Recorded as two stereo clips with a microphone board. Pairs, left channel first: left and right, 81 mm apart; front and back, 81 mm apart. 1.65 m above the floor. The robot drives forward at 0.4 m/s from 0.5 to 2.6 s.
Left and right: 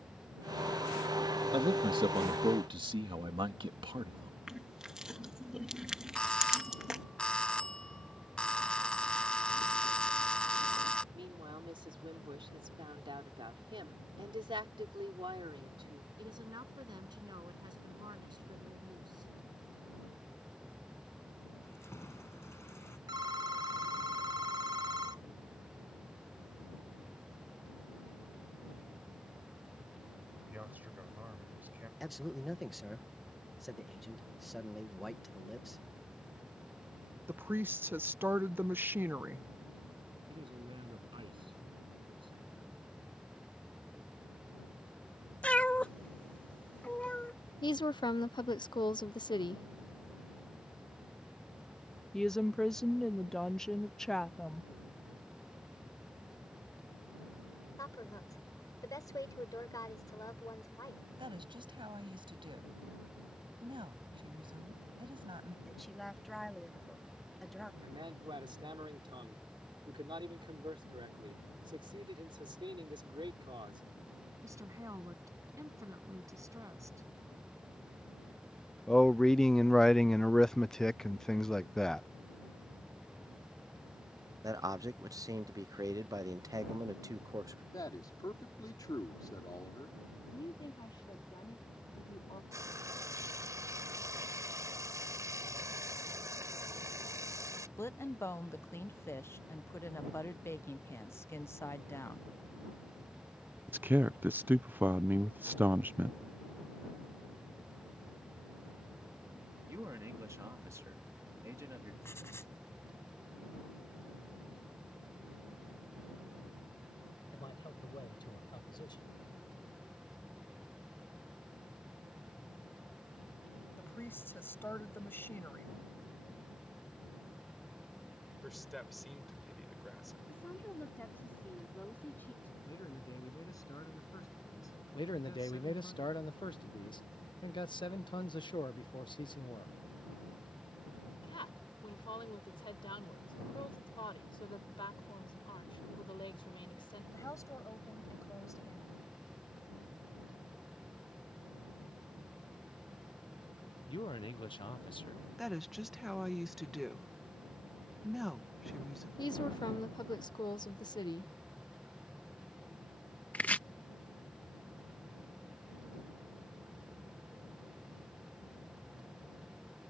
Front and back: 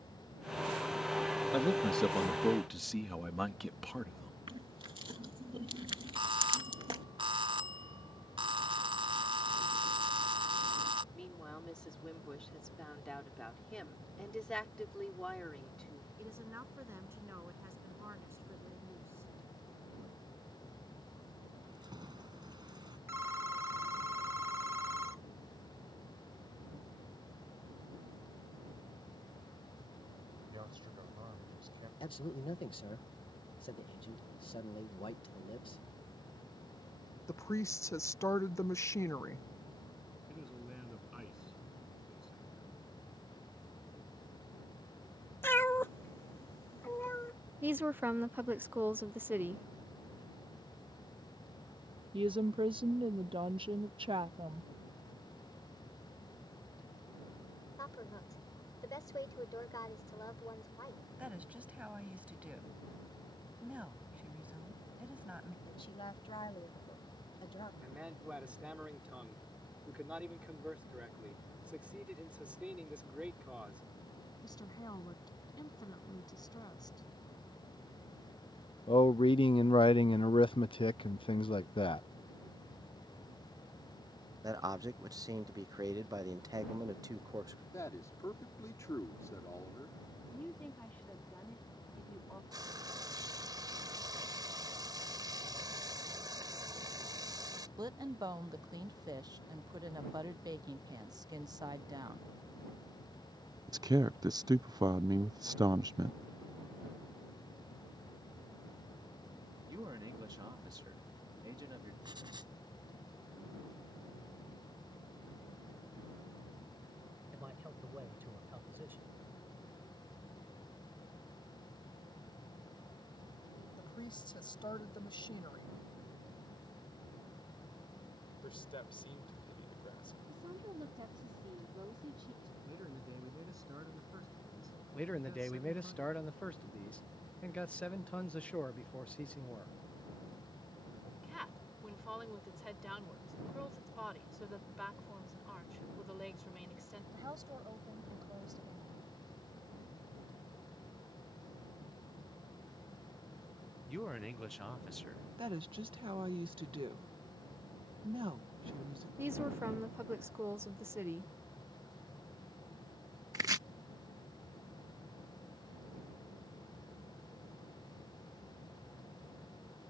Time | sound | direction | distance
1.5 | a man speaking | 75° right | ?
4.5 | crushing | 175° right | ?
6.2 | a doorbell | 170° left | ?
11.1 | a woman speaking | 80° right | ?
16.2 | a woman speaking | 120° right | ?
21.6 | keys jangling | 150° left | ?
23.1 | a phone ringing | 125° right | ?
30.5 | a man speaking | 160° right | ?
32.0 | a man speaking | straight ahead | ?
37.3 | a woman speaking | 40° right | ?
40.3 | a man speaking | 100° right | ?
45.4 | a cat meowing | 30° left | ?
47.6 | a woman speaking | 115° left | ?
52.1 | a woman speaking | 175° left | ?
57.8 | a woman speaking | 45° left | ?
61.2 | a woman speaking | 105° right | ?
65.7 | a woman speaking | straight ahead | ?
67.8 | a man speaking | 105° right | ?
74.4 | a woman speaking | 40° right | ?
78.9 | a man speaking | 5° left | ?
84.4 | a man speaking | 135° right | ?
87.7 | a man speaking | 50° left | ?
90.3 | a woman speaking | 70° left | ?
92.5 | frying | 140° right | ?
97.8 | a woman speaking | 145° left | ?
103.7 | a man speaking | 155° right | ?
109.7 | a man speaking | 145° right | ?
112.0 | writing | 150° left | ?
117.3 | a man speaking | 115° left | ?
123.8 | a woman speaking | 25° left | ?
128.4 | a man speaking | straight ahead | ?
130.3 | a woman speaking | 155° left | ?
132.7 | a man speaking | 135° left | ?
134.9 | a man speaking | 75° left | ?
141.2 | a woman speaking | 90° left | ?
147.1 | a woman speaking | 140° left | ?
153.9 | a man speaking | 85° left | ?
155.4 | a woman speaking | 175° right | ?
159.2 | a woman speaking | 120° left | ?
163.3 | chopping | 155° left | ?